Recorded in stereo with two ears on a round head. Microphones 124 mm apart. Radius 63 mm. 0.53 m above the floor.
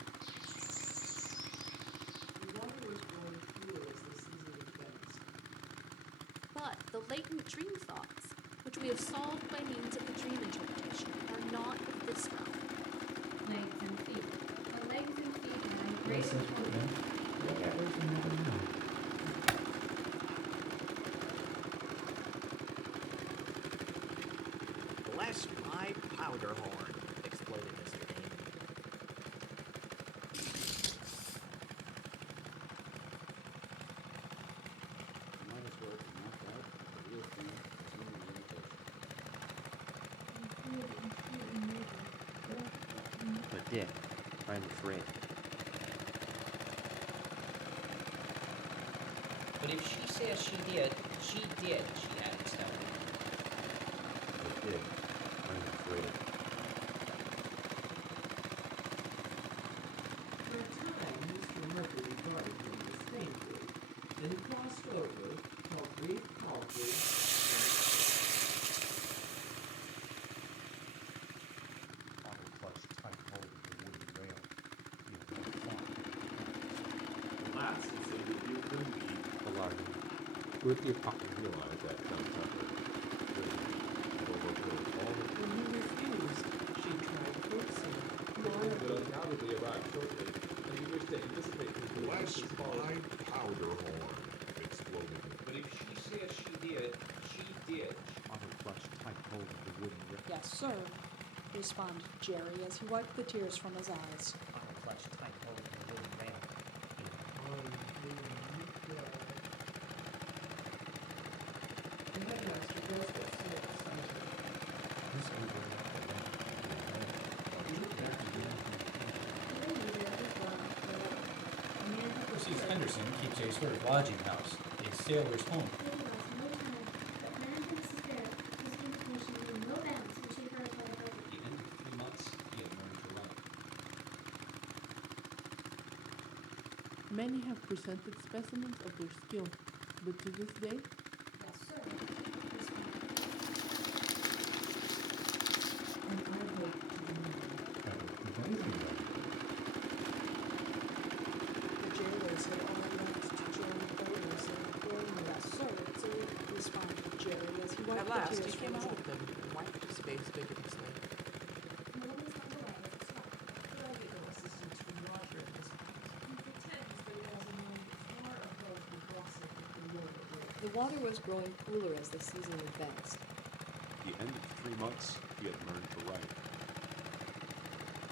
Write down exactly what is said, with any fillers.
Water was growing cooler as the season advanced. But the latent dream thoughts, which we have solved by means of the dream interpretation, are not of this realm. Legs and feet. The legs and feet are in great children. Look at what you never know. Bless my powder horn, exploded Mister Dane. Might as well knock out the real thing as human limitation. But Dick, I'm afraid. But if she says she did, she did, she added steadily. But Dick, I'm afraid. For a time, Mister Murphy regarded him disdainfully, then crossed over, called brief conference, Otto clutched tight hold of the wooden rail. He had no thought. Alas, it's a you couldn't be alarming. Ruthie Potter realized that some suffered. When he refused, she tried coaxing. Lawyer would undoubtedly arrive shortly, and he wished to anticipate his Bless my powder horn, exploded. But if she says she did, she did. Otto clutched tight hold of the wooden rail. Yes, sir, responded Jerry as he wiped the tears from his eyes. Otto clutched tight hold of the wooden rail. The headmaster does get so excited. This overlap the left and the right. Missus Henderson keeps a sort of lodging house, a sailor's home. Many have presented specimens of their skill, but to this day, yes, sir. And I hope to be the jailers had all left to join the boaters and inform me. Yes, sir. So responded Jerry as he wiped the tears from his eyes. At last, he came out of them and wiped his face vigorously. The water was growing cooler as the season advanced. At the end of three months, he had learned to write.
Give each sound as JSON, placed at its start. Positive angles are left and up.
{"t": 0.2, "sound": "a bird", "side_deg": 25, "distance_m": 5.5}
{"t": 2.4, "sound": "a woman speaking", "side_deg": -45, "distance_m": 5.0}
{"t": 6.5, "sound": "a woman speaking", "side_deg": 0, "distance_m": 1.2}
{"t": 13.4, "sound": "a woman speaking", "side_deg": 75, "distance_m": 5.0}
{"t": 16.1, "sound": "a man speaking", "side_deg": -45, "distance_m": 2.5}
{"t": 19.5, "sound": "a clap", "side_deg": 0, "distance_m": 1.1}
{"t": 25.1, "sound": "a man speaking", "side_deg": -5, "distance_m": 1.1}
{"t": 30.3, "sound": "scissors", "side_deg": 65, "distance_m": 5.0}
{"t": 35.4, "sound": "a man speaking", "side_deg": 40, "distance_m": 1.4}
{"t": 40.3, "sound": "a woman speaking", "side_deg": 25, "distance_m": 6.5}
{"t": 43.5, "sound": "a man speaking", "side_deg": -5, "distance_m": 0.6}
{"t": 49.6, "sound": "a man speaking", "side_deg": -50, "distance_m": 2.5}
{"t": 54.4, "sound": "a man speaking", "side_deg": -15, "distance_m": 1.6}
{"t": 60.5, "sound": "a woman speaking", "side_deg": 60, "distance_m": 6.5}
{"t": 66.7, "sound": "frying", "side_deg": -50, "distance_m": 1.0}
{"t": 72.2, "sound": "a man speaking", "side_deg": 30, "distance_m": 2.5}
{"t": 77.4, "sound": "a man speaking", "side_deg": 10, "distance_m": 6.0}
{"t": 79.5, "sound": "a man speaking", "side_deg": -20, "distance_m": 0.9}
{"t": 81.2, "sound": "a man speaking", "side_deg": 30, "distance_m": 1.9}
{"t": 85.4, "sound": "a woman speaking", "side_deg": -55, "distance_m": 2.5}
{"t": 88.4, "sound": "a man speaking", "side_deg": 0, "distance_m": 1.6}
{"t": 92.0, "sound": "a man speaking", "side_deg": -45, "distance_m": 1.3}
{"t": 95.5, "sound": "a man speaking", "side_deg": 75, "distance_m": 6.5}
{"t": 98.3, "sound": "a man speaking", "side_deg": 0, "distance_m": 0.8}
{"t": 100.3, "sound": "a woman speaking", "side_deg": -40, "distance_m": 1.0}
{"t": 104.5, "sound": "a man speaking", "side_deg": -70, "distance_m": 3.0}
{"t": 107.3, "sound": "a man speaking", "side_deg": 25, "distance_m": 6.5}
{"t": 112.1, "sound": "a woman speaking", "side_deg": 30, "distance_m": 6.0}
{"t": 115.1, "sound": "a man speaking", "side_deg": -55, "distance_m": 2.0}
{"t": 117.7, "sound": "a man speaking", "side_deg": 65, "distance_m": 5.0}
{"t": 119.5, "sound": "a woman speaking", "side_deg": 45, "distance_m": 6.5}
{"t": 122.3, "sound": "a man speaking", "side_deg": -45, "distance_m": 3.0}
{"t": 125.8, "sound": "a woman speaking", "side_deg": 75, "distance_m": 5.0}
{"t": 131.3, "sound": "a man speaking", "side_deg": 45, "distance_m": 5.0}
{"t": 137.1, "sound": "a woman speaking", "side_deg": 0, "distance_m": 0.8}
{"t": 141.4, "sound": "a woman speaking", "side_deg": 75, "distance_m": 5.5}
{"t": 143.2, "sound": "crumpling", "side_deg": 25, "distance_m": 0.6}
{"t": 146.1, "sound": "a woman speaking", "side_deg": 70, "distance_m": 2.5}
{"t": 147.8, "sound": "a man speaking", "side_deg": 60, "distance_m": 3.0}
{"t": 151.8, "sound": "a woman speaking", "side_deg": 55, "distance_m": 2.0}
{"t": 155.2, "sound": "a woman speaking", "side_deg": 50, "distance_m": 1.1}
{"t": 158.0, "sound": "a woman speaking", "side_deg": 5, "distance_m": 1.5}
{"t": 161.9, "sound": "a woman speaking", "side_deg": 20, "distance_m": 4.5}
{"t": 163.7, "sound": "a woman speaking", "side_deg": 75, "distance_m": 5.0}
{"t": 170.6, "sound": "a woman speaking", "side_deg": 45, "distance_m": 0.9}
{"t": 174.0, "sound": "a man speaking", "side_deg": -20, "distance_m": 0.7}